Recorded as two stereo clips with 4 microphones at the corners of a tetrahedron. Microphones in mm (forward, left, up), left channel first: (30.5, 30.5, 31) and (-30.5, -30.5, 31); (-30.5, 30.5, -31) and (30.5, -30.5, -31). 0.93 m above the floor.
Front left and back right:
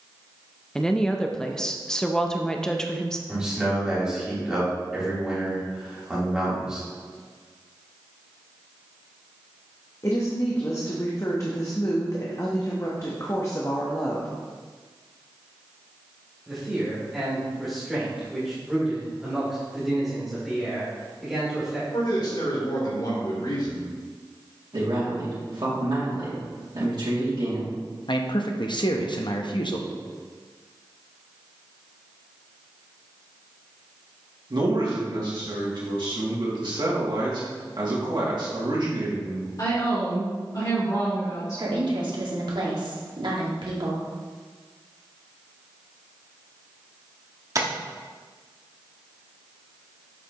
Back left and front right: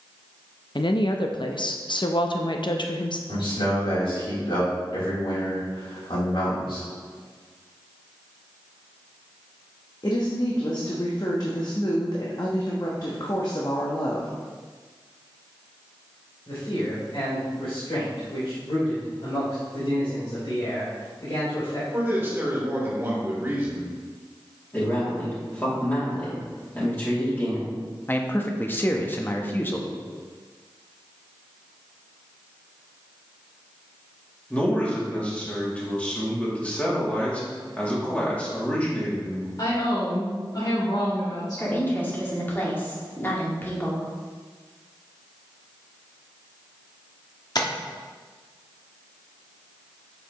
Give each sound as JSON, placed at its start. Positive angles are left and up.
{"t": 0.8, "sound": "a woman speaking", "azimuth_deg": 130, "distance_m": 0.5}
{"t": 3.3, "sound": "a man speaking", "azimuth_deg": 145, "distance_m": 3.0}
{"t": 10.0, "sound": "a woman speaking", "azimuth_deg": 95, "distance_m": 0.9}
{"t": 16.5, "sound": "a man speaking", "azimuth_deg": 135, "distance_m": 2.5}
{"t": 21.9, "sound": "a man speaking", "azimuth_deg": 20, "distance_m": 2.5}
{"t": 24.7, "sound": "a man speaking", "azimuth_deg": -165, "distance_m": 2.5}
{"t": 28.1, "sound": "a man speaking", "azimuth_deg": 70, "distance_m": 0.9}
{"t": 34.5, "sound": "a man speaking", "azimuth_deg": -150, "distance_m": 2.0}
{"t": 39.6, "sound": "a woman speaking", "azimuth_deg": 90, "distance_m": 3.0}
{"t": 41.6, "sound": "a woman speaking", "azimuth_deg": -160, "distance_m": 1.7}
{"t": 47.5, "sound": "tapping", "azimuth_deg": 175, "distance_m": 1.1}